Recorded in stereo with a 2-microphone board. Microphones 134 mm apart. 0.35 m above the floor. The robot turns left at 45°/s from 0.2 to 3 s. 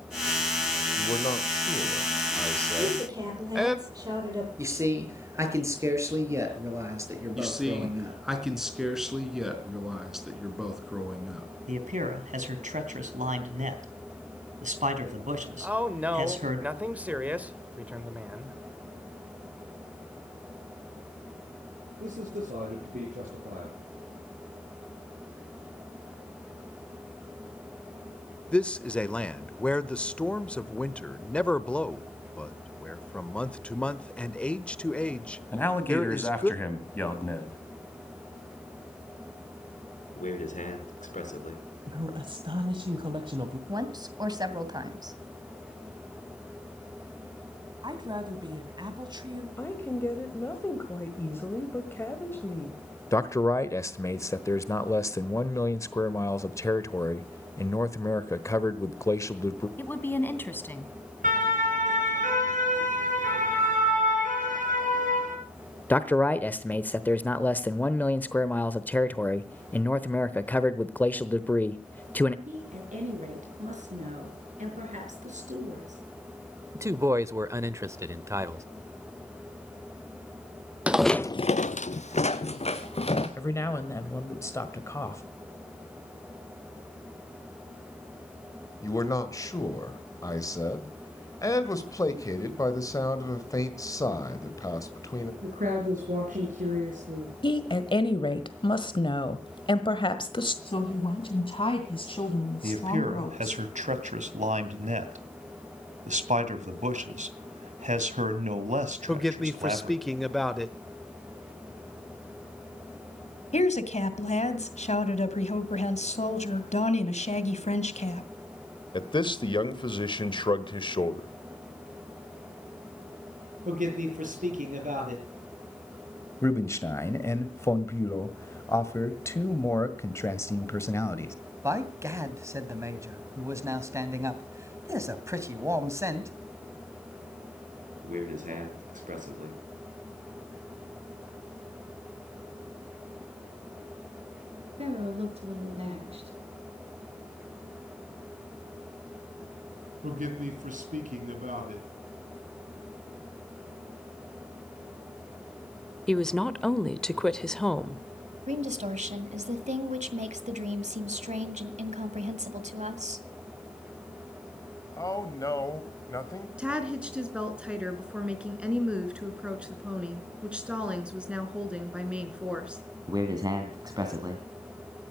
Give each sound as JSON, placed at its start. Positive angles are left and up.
{"t": 1.0, "sound": "a man speaking", "azimuth_deg": 85, "distance_m": 1.8}
{"t": 2.8, "sound": "a woman speaking", "side_deg": -40, "distance_m": 9.0}
{"t": 4.6, "sound": "a man speaking", "side_deg": -20, "distance_m": 5.5}
{"t": 7.3, "sound": "a man speaking", "side_deg": -5, "distance_m": 4.0}
{"t": 11.7, "sound": "a man speaking", "side_deg": -65, "distance_m": 3.5}
{"t": 15.6, "sound": "a man speaking", "side_deg": -10, "distance_m": 1.4}
{"t": 22.0, "sound": "a man speaking", "side_deg": -75, "distance_m": 7.0}
{"t": 28.5, "sound": "a man speaking", "side_deg": 10, "distance_m": 0.8}
{"t": 35.5, "sound": "a man speaking", "side_deg": 15, "distance_m": 3.0}
{"t": 40.1, "sound": "a man speaking", "side_deg": 70, "distance_m": 5.0}
{"t": 41.9, "sound": "a woman speaking", "side_deg": -40, "distance_m": 1.9}
{"t": 43.7, "sound": "a woman speaking", "side_deg": -30, "distance_m": 2.5}
{"t": 47.8, "sound": "a woman speaking", "side_deg": -35, "distance_m": 2.5}
{"t": 49.6, "sound": "a woman speaking", "side_deg": 15, "distance_m": 1.8}
{"t": 53.1, "sound": "a man speaking", "side_deg": 25, "distance_m": 1.0}
{"t": 59.8, "sound": "a woman speaking", "side_deg": 15, "distance_m": 2.5}
{"t": 61.2, "sound": "a siren", "side_deg": -75, "distance_m": 6.5}
{"t": 65.9, "sound": "a man speaking", "side_deg": 15, "distance_m": 0.9}
{"t": 72.5, "sound": "a woman speaking", "side_deg": -65, "distance_m": 6.0}
{"t": 76.8, "sound": "a man speaking", "side_deg": -20, "distance_m": 0.8}
{"t": 80.9, "sound": "footsteps", "side_deg": -10, "distance_m": 0.8}
{"t": 83.4, "sound": "a man speaking", "side_deg": 20, "distance_m": 1.7}
{"t": 88.8, "sound": "a man speaking", "side_deg": 25, "distance_m": 1.8}
{"t": 95.4, "sound": "a woman speaking", "side_deg": -80, "distance_m": 5.5}
{"t": 97.4, "sound": "a woman speaking", "side_deg": 40, "distance_m": 1.4}
{"t": 100.7, "sound": "a woman speaking", "side_deg": 40, "distance_m": 2.5}
{"t": 102.6, "sound": "a man speaking", "side_deg": -65, "distance_m": 2.0}
{"t": 109.1, "sound": "a man speaking", "side_deg": 0, "distance_m": 0.9}
{"t": 113.5, "sound": "a woman speaking", "side_deg": 60, "distance_m": 2.5}
{"t": 118.9, "sound": "a man speaking", "side_deg": 40, "distance_m": 1.5}
{"t": 123.7, "sound": "a man speaking", "side_deg": -75, "distance_m": 7.5}
{"t": 126.4, "sound": "a man speaking", "side_deg": 20, "distance_m": 1.8}
{"t": 131.6, "sound": "a man speaking", "side_deg": -20, "distance_m": 2.5}
{"t": 138.0, "sound": "a man speaking", "side_deg": -75, "distance_m": 7.0}
{"t": 144.8, "sound": "a woman speaking", "side_deg": -50, "distance_m": 6.0}
{"t": 150.0, "sound": "a man speaking", "side_deg": -75, "distance_m": 4.0}
{"t": 156.1, "sound": "a woman speaking", "side_deg": 5, "distance_m": 0.9}
{"t": 158.5, "sound": "a woman speaking", "side_deg": -60, "distance_m": 1.7}
{"t": 164.9, "sound": "a man speaking", "side_deg": 25, "distance_m": 1.8}
{"t": 166.6, "sound": "a woman speaking", "side_deg": -10, "distance_m": 3.5}
{"t": 173.1, "sound": "a man speaking", "side_deg": -30, "distance_m": 2.5}